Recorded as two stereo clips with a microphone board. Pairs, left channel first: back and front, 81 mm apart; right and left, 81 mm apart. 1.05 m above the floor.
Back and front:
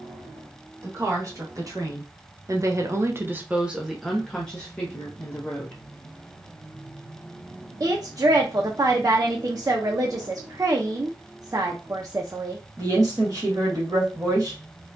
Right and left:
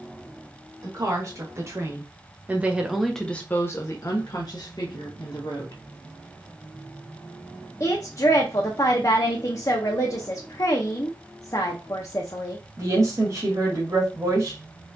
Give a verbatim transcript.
The car struck the train, and they had only to dispose of the unconscious figure in the road. "It's dreadful to fight about anything so religious as praying," sighed poor Cicely, the instant she heard the gruff voice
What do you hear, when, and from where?
0.8 s a woman speaking: 45° left, 1.4 m; by 5.8 s 110° right, 1.3 m
7.8 s a woman speaking: 45° right, 0.6 m
12.8 s a woman speaking: 40° left, 1.5 m